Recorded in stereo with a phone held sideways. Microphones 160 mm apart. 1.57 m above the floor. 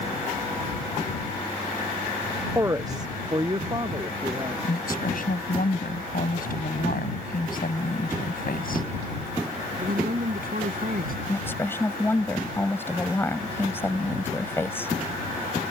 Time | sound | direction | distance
2.5 | a woman speaking | 20° right (ahead or behind) | ?
4.6 | a woman speaking | 65° left (ahead or behind) | ?
9.8 | a man speaking | 65° right (ahead or behind) | ?
11.3 | a woman speaking | 15° left (ahead or behind) | ?